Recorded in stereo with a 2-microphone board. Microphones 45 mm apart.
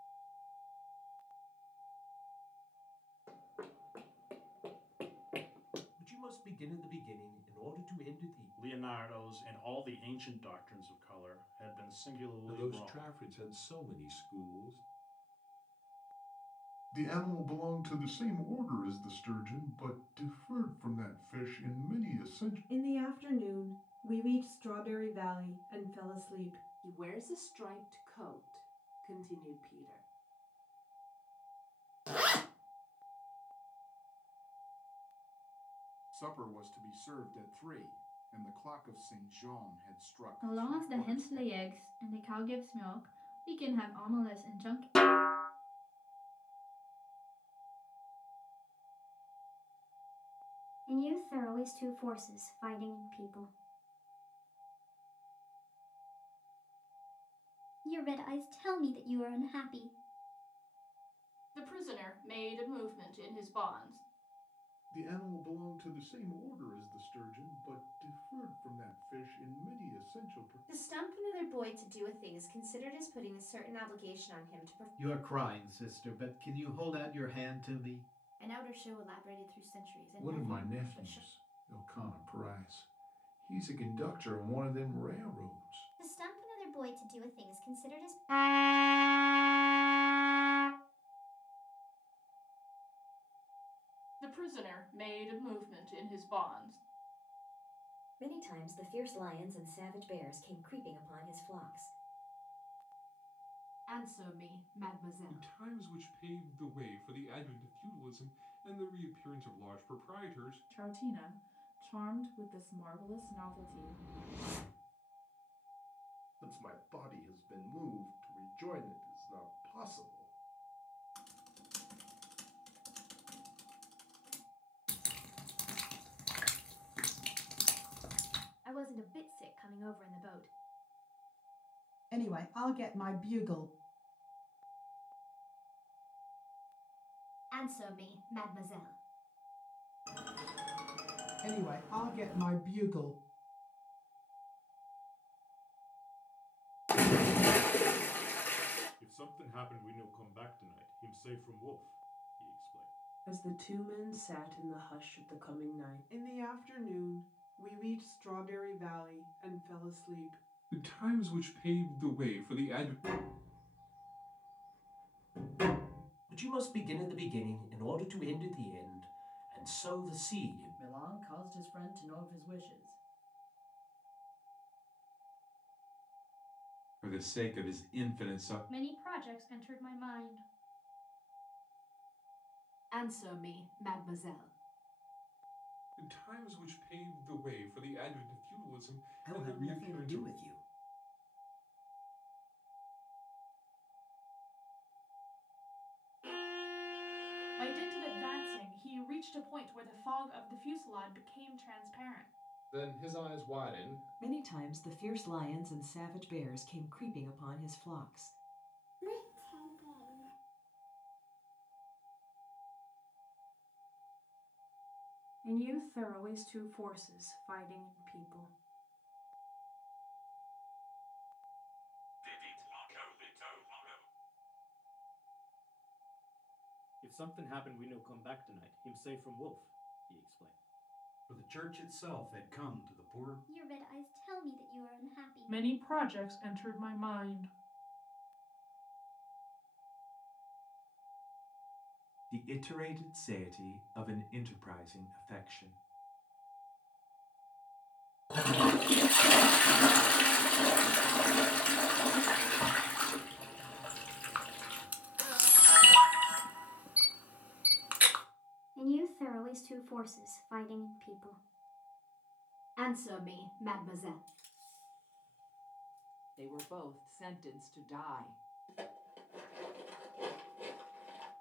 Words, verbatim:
But you must begin in the beginning in order to end at the... Leonardo's and all the ancient doctrines of color had been singularly wrong. Those Traffords had so many schools. The animal belonged to the same order as the sturgeon, but differed from that fish in many essential... In the afternoon, we reached Strawberry Valley and fell asleep. He wears a striped coat, continued Peter. Supper was to be served at three, and the clock of Saint Jean had struck. As long as the hens lay eggs and the cow gives milk, we can have omelettes and junk. In youth, there are always two forces fighting people. Your red eyes tell me that you are unhappy. The prisoner made a movement in his bonds. The animal belonged to the same order as the sturgeon, but differed from that fish in many essential... To stump another boy to do a thing is considered as putting a certain obligation on him to perform. You are crying, sister, but can you hold out your hand to me? An outer show elaborated through centuries. And one of my nephews, Elkanah Price, he's a conductor on one of them railroads. To stump another boy to do a thing is considered as... The prisoner made a movement in his bonds. Many times the fierce lions and savage bears came creeping upon his flocks. Answer me, mademoiselle. In times which paved the way for the advent of feudalism and the reappearance of large proprietors, Troutina, charmed with this marvelous novelty. Since my body has been moved, to rejoin it is not possible. I wasn't a bit sick coming over in the boat. Anyway, I'll get my bugle. Answer me, mademoiselle. Anyway, I'll get my bugle. If something happened, we know come back tonight. Him safe from wolf, he explained. As the two men sat in the hush of the coming night, in the afternoon, we reached Strawberry Valley and fell asleep. The times which paved the way for the advent... But you must begin at the beginning in order to end at the end, and sow the seed. Milan caused his friend to know of his wishes. For the sake of his infinite suffering. Many projects entered my mind. Answer me, mademoiselle. The times which paved the way for the advent of feudalism... I will have nothing to do with you. By dint of advancing, he reached a point where the fog of the fusillade became transparent. Then his eyes widened. Many times the fierce lions and savage bears came creeping upon his flocks. In youth, there are always two forces fighting people. If something happened, we know come back tonight. Him safe from wolf, he explained. For the church itself had come to the poor. Your red eyes tell me that you are unhappy. Many projects entered my mind. The iterated satiety of an enterprising affection. In youth, there are always two forces fighting people. Answer me, mademoiselle. They were both sentenced to die.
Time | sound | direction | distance
3.3 | running footsteps | 75° right (ahead or behind) | 0.8 m
6.0 | a man speaking | 15° left (ahead or behind) | 1.0 m
8.6 | a man speaking | 10° right (ahead or behind) | 1.1 m
12.5 | a man speaking | 10° right (ahead or behind) | 2 m
16.9 | a man speaking | 20° left (ahead or behind) | 1.4 m
22.7 | a woman speaking | 55° right (ahead or behind) | 2 m
26.8 | a woman speaking | 10° right (ahead or behind) | 1.5 m
32.1 | a zipper | 30° right (ahead or behind) | 0.8 m
36.1 | a man speaking | 20° right (ahead or behind) | 1.0 m
40.4 | a woman speaking | 30° right (ahead or behind) | 1.4 m
45.0 | a snare drum | 10° left (ahead or behind) | 0.5 m
50.9 | a woman speaking | 25° right (ahead or behind) | 2.0 m
57.9 | a woman speaking | 15° right (ahead or behind) | 1.0 m
61.5 | a woman speaking | 5° right (ahead or behind) | 1.5 m
64.9 | a man speaking | 65° right (ahead or behind) | 2.5 m
70.7 | a woman speaking | 50° right (ahead or behind) | 3 m
75.0 | a man speaking | 45° right (ahead or behind) | 1.9 m
78.4 | a woman speaking | 55° right (ahead or behind) | 1.8 m
80.2 | a man speaking | 50° right (ahead or behind) | 2.5 m
86.0 | a woman speaking | 10° right (ahead or behind) | 1.0 m
88.3 | a trumpet | 35° right (ahead or behind) | 1.0 m
94.2 | a woman speaking | 15° right (ahead or behind) | 1.4 m
98.2 | a woman speaking | 50° right (ahead or behind) | 3 m
103.9 | a woman speaking | 30° right (ahead or behind) | 1.6 m
105.3 | a man speaking | 20° right (ahead or behind) | 1.5 m
110.7 | a woman speaking | 65° right (ahead or behind) | 2.5 m
113.0 | a whoosh | 60° right (ahead or behind) | 2.5 m
116.4 | a man speaking | 35° right (ahead or behind) | 2 m
121.2 | typing on a keyboard | 10° left (ahead or behind) | 0.8 m
124.9 | dripping | 15° left (ahead or behind) | 0.9 m
128.7 | a woman speaking | 25° right (ahead or behind) | 1.0 m
132.1 | a woman speaking | 20° left (ahead or behind) | 1.1 m
137.5 | a woman speaking | 25° left (ahead or behind) | 1.6 m
140.1 | a ringtone | 60° right (ahead or behind) | 0.9 m
141.4 | a woman speaking | 25° left (ahead or behind) | 1.7 m
146.9 | a splash | 45° left (ahead or behind) | 0.6 m
149.0 | a man speaking | 15° left (ahead or behind) | 1.4 m
153.3 | a woman speaking | 40° right (ahead or behind) | 2.5 m
156.1 | a woman speaking | 30° right (ahead or behind) | 1.5 m
160.7 | a man speaking | 40° right (ahead or behind) | 1.4 m
163.0 | tapping | 55° right (ahead or behind) | 2.5 m
166.3 | a man speaking | 10° left (ahead or behind) | 1.6 m
170.8 | a man speaking | 55° right (ahead or behind) | 2.5 m
177.0 | a man speaking | 15° right (ahead or behind) | 1.0 m
178.7 | a woman speaking | 20° left (ahead or behind) | 1.2 m
182.9 | a woman speaking | 5° left (ahead or behind) | 1.6 m
186.0 | a man speaking | 55° right (ahead or behind) | 3 m
189.2 | a man speaking | 35° left (ahead or behind) | 1.5 m
196.2 | a violin | 40° right (ahead or behind) | 0.7 m
197.6 | a woman speaking | centre (ahead or behind) | 1.0 m
202.7 | a man speaking | 45° right (ahead or behind) | 3 m
204.2 | a woman speaking | 10° left (ahead or behind) | 1.5 m
209.0 | a child speaking | 65° right (ahead or behind) | 1.7 m
215.4 | a woman speaking | 45° right (ahead or behind) | 2.5 m
222.2 | whispering | 65° right (ahead or behind) | 3 m
227.0 | a man speaking | 40° right (ahead or behind) | 1.6 m
231.3 | a man speaking | 10° right (ahead or behind) | 1.5 m
233.5 | a woman speaking | 15° right (ahead or behind) | 1.4 m
235.5 | a woman speaking | centre (ahead or behind) | 1.0 m
242.3 | a man speaking | 20° left (ahead or behind) | 1.6 m
248.3 | a toilet flushing | 25° left (ahead or behind) | 1.3 m
254.3 | a camera shutter | 35° right (ahead or behind) | 0.7 m
258.8 | a woman speaking | 10° right (ahead or behind) | 1.4 m
262.8 | a woman speaking | 45° right (ahead or behind) | 2.5 m
264.3 | tape being pulled | 55° right (ahead or behind) | 3 m
266.4 | a woman speaking | 5° right (ahead or behind) | 1.4 m
268.7 | dishes clattering | 45° right (ahead or behind) | 2.5 m